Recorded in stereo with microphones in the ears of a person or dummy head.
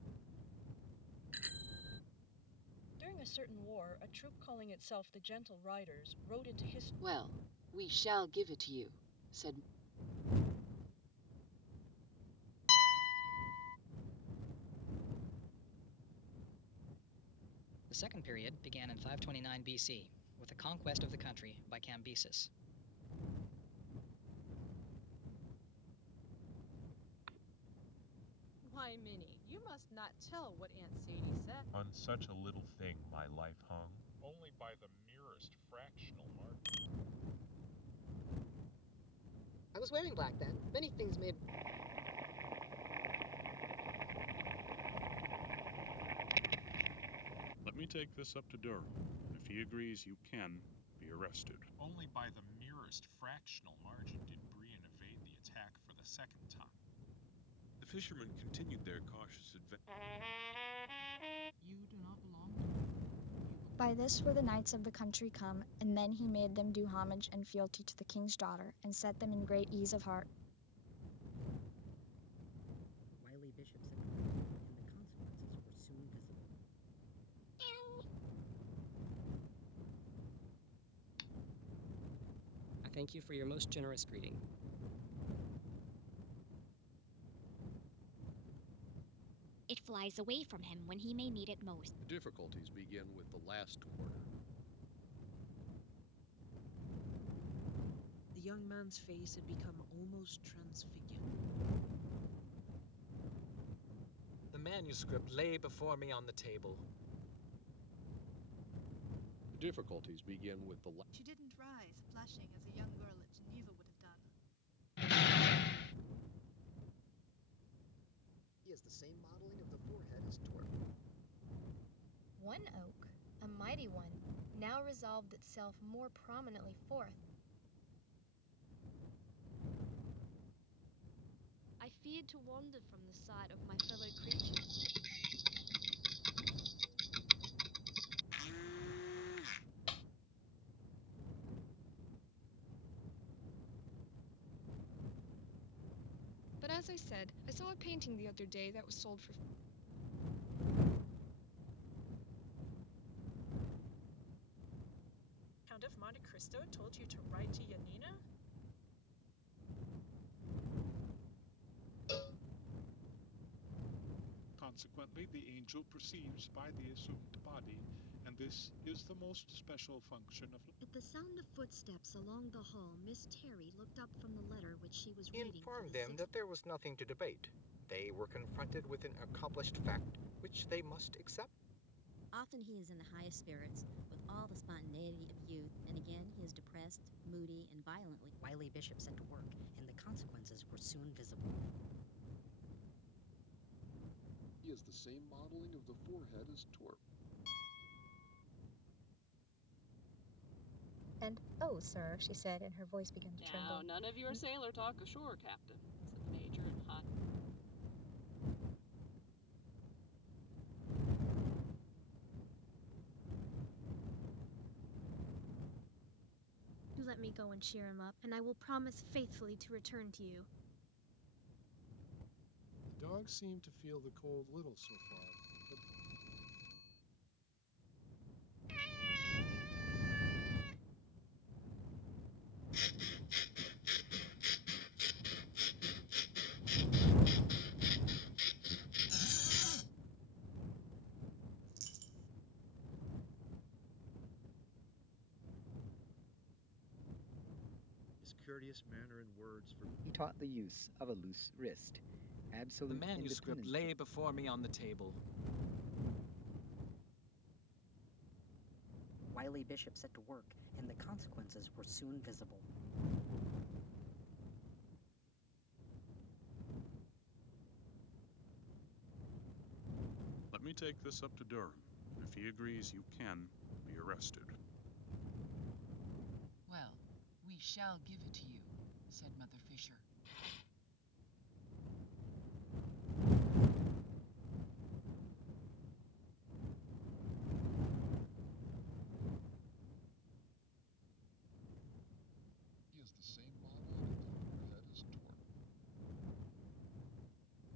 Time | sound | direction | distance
1.3 | a bicycle bell | 15° right (ahead or behind) | ?
3.0 | a woman speaking | 40° left (ahead or behind) | ?
7.0 | a woman speaking | 20° right (ahead or behind) | ?
12.7 | a piano | 70° left (ahead or behind) | ?
17.9 | a man speaking | 45° left (ahead or behind) | ?
27.3 | a cough | 70° right (ahead or behind) | ?
28.6 | a woman speaking | 15° left (ahead or behind) | ?
31.7 | a man speaking | 80° left | ?
34.2 | a man speaking | 5° right (ahead or behind) | ?
36.6 | a bicycle bell | 10° left (ahead or behind) | ?
39.7 | a man speaking | 25° left (ahead or behind) | ?
41.5 | boiling | 15° right (ahead or behind) | ?
47.6 | a man speaking | 40° left (ahead or behind) | ?
51.8 | a man speaking | 85° left | ?
57.8 | a man speaking | 60° left (ahead or behind) | ?
59.9 | a trumpet | centre (ahead or behind) | ?
61.6 | a woman speaking | 65° right (ahead or behind) | ?
63.8 | a woman speaking | 60° left (ahead or behind) | ?
73.2 | a man speaking | 40° left (ahead or behind) | ?
77.6 | a cat meowing | 50° left (ahead or behind) | ?
81.2 | a finger snap | 25° left (ahead or behind) | ?
82.8 | a man speaking | 45° right (ahead or behind) | ?
89.7 | a woman speaking | 35° right (ahead or behind) | ?
92.0 | a man speaking | 50° left (ahead or behind) | ?
98.3 | a woman speaking | 70° left (ahead or behind) | ?
104.5 | a man speaking | 65° left (ahead or behind) | ?
109.5 | a man speaking | 35° right (ahead or behind) | ?
111.1 | a woman speaking | 80° right | ?
115.0 | a door slam | 55° left (ahead or behind) | ?
118.7 | a man speaking | 65° left (ahead or behind) | ?
122.4 | a woman speaking | 55° right (ahead or behind) | ?
131.8 | a woman speaking | 55° right (ahead or behind) | ?
133.8 | typing on a keyboard | centre (ahead or behind) | ?
138.3 | a blender | 50° left (ahead or behind) | ?
139.9 | breaking glass | 30° left (ahead or behind) | ?
146.6 | a woman speaking | 60° left (ahead or behind) | ?
155.7 | a woman speaking | 65° left (ahead or behind) | ?
162.1 | a cowbell | 20° left (ahead or behind) | ?
164.6 | a man speaking | 80° left | ?
170.8 | a woman speaking | 85° left | ?
175.3 | a man speaking | 15° left (ahead or behind) | ?
182.3 | a woman speaking | 60° right (ahead or behind) | ?
188.4 | a man speaking | 60° left (ahead or behind) | ?
194.6 | a man speaking | 35° left (ahead or behind) | ?
197.5 | a piano | 40° left (ahead or behind) | ?
201.2 | a woman speaking | 20° right (ahead or behind) | ?
203.4 | a woman speaking | 30° left (ahead or behind) | ?
217.0 | a woman speaking | 75° right (ahead or behind) | ?
222.9 | a man speaking | 70° left (ahead or behind) | ?
224.8 | a phone ringing | 15° left (ahead or behind) | ?
228.7 | a cat meowing | 5° right (ahead or behind) | ?
232.7 | scissors | 50° left (ahead or behind) | ?
239.1 | a zipper | 85° left | ?
241.7 | a dropped coin | 60° right (ahead or behind) | ?
248.2 | a man speaking | centre (ahead or behind) | ?
250.1 | a man speaking | 10° right (ahead or behind) | ?
252.9 | a man speaking | 60° left (ahead or behind) | ?
259.3 | a man speaking | 10° left (ahead or behind) | ?
270.5 | a man speaking | 60° left (ahead or behind) | ?
276.7 | a woman speaking | 85° right | ?
280.2 | tearing paper | 25° left (ahead or behind) | ?
292.9 | a man speaking | 45° right (ahead or behind) | ?